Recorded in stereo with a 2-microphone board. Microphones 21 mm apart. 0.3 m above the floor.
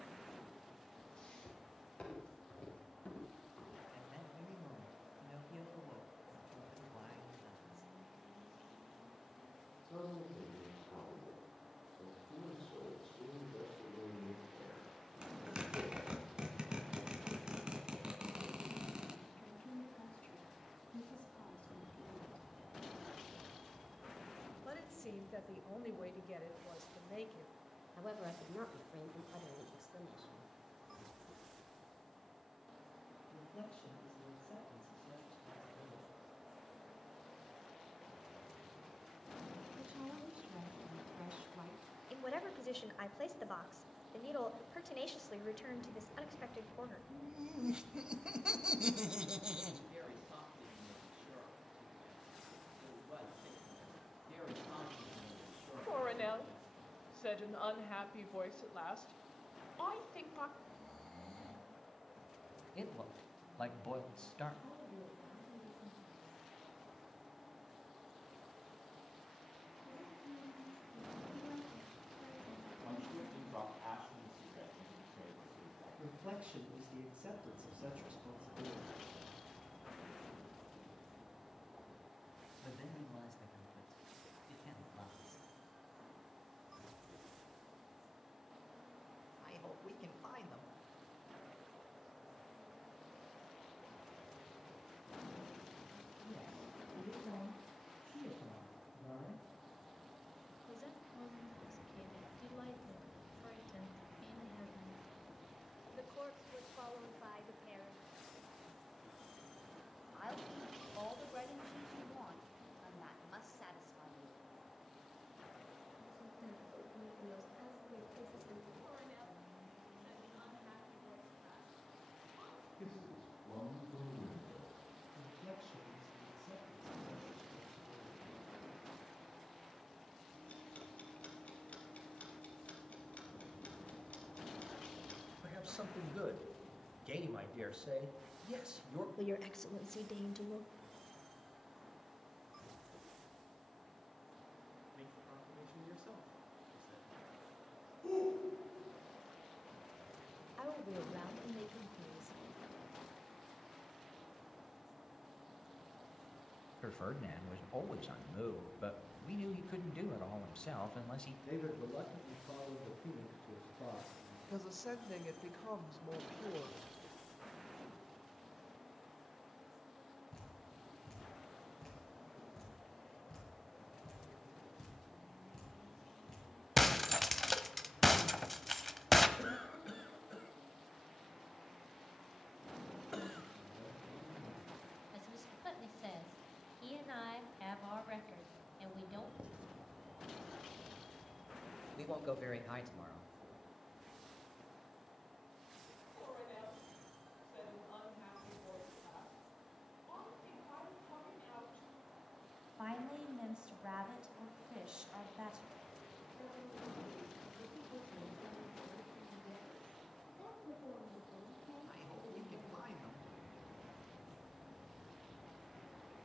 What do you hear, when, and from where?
1.0 s footsteps: 40° left (ahead or behind), 7.5 m; by 3.8 s 75° left (ahead or behind), 7.5 m
3.9 s a man speaking: 15° right (ahead or behind), 2 m
9.8 s a man speaking: 20° left (ahead or behind), 8 m
15.2 s a zipper: 40° right (ahead or behind), 3 m
19.2 s a woman speaking: 60° left (ahead or behind), 4 m
24.6 s a woman speaking: 15° left (ahead or behind), 1.3 m
28.0 s a woman speaking: 20° right (ahead or behind), 1.2 m
33.3 s a man speaking: 45° left (ahead or behind), 9.5 m
39.8 s a woman speaking: 60° right (ahead or behind), 3 m
42.1 s a woman speaking: 10° left (ahead or behind), 1.1 m
47.1 s laughter: 35° right (ahead or behind), 1.3 m
49.9 s a woman speaking: 45° right (ahead or behind), 4.5 m
54.3 s a woman speaking: 20° right (ahead or behind), 3.5 m
55.9 s a woman speaking: 35° left (ahead or behind), 1.1 m
60.6 s snoring: 35° left (ahead or behind), 9 m
62.8 s a man speaking: 35° left (ahead or behind), 1.5 m
64.6 s a woman speaking: 60° left (ahead or behind), 5.5 m
69.8 s a woman speaking: 70° left (ahead or behind), 5.5 m
72.8 s a man speaking: 30° right (ahead or behind), 3 m
76.0 s a man speaking: 60° right (ahead or behind), 6 m
82.6 s a man speaking: 15° left (ahead or behind), 2.5 m
89.4 s a man speaking: 20° left (ahead or behind), 1.6 m
96.2 s a man speaking: 50° left (ahead or behind), 5 m
100.6 s a woman speaking: 10° left (ahead or behind), 1.7 m
105.9 s a woman speaking: 15° right (ahead or behind), 1.0 m
110.1 s a woman speaking: 5° left (ahead or behind), 2 m
116.0 s a woman speaking: 5° right (ahead or behind), 5 m
118.8 s a woman speaking: 50° right (ahead or behind), 4.5 m
122.8 s a man speaking: 50° left (ahead or behind), 7 m
125.2 s a man speaking: 20° left (ahead or behind), 5.5 m
130.3 s ticking: 85° left, 3 m
135.4 s a man speaking: 35° right (ahead or behind), 1.8 m
139.2 s a woman speaking: 20° left (ahead or behind), 0.9 m
144.9 s a man speaking: 55° right (ahead or behind), 3 m
148.0 s a shout: 35° left (ahead or behind), 1.2 m
150.6 s a woman speaking: 20° right (ahead or behind), 1.4 m
156.8 s a man speaking: 40° left (ahead or behind), 1.2 m
161.4 s a man speaking: 70° left (ahead or behind), 3.5 m
164.5 s a woman speaking: centre (ahead or behind), 1.0 m
170.3 s dripping: 30° left (ahead or behind), 6.5 m
176.8 s breaking glass: 10° left (ahead or behind), 1.1 m
179.4 s a cough: 5° left (ahead or behind), 2 m
183.5 s a man speaking: 45° left (ahead or behind), 9 m
185.1 s a woman speaking: 5° left (ahead or behind), 2 m
189.4 s writing: 65° right (ahead or behind), 0.7 m
192.0 s a man speaking: 15° left (ahead or behind), 1.5 m
196.2 s a woman speaking: 75° left (ahead or behind), 7.5 m
202.8 s a woman speaking: 40° right (ahead or behind), 2.5 m
206.3 s a woman speaking: 70° left (ahead or behind), 8 m
211.8 s a man speaking: 5° right (ahead or behind), 3.5 m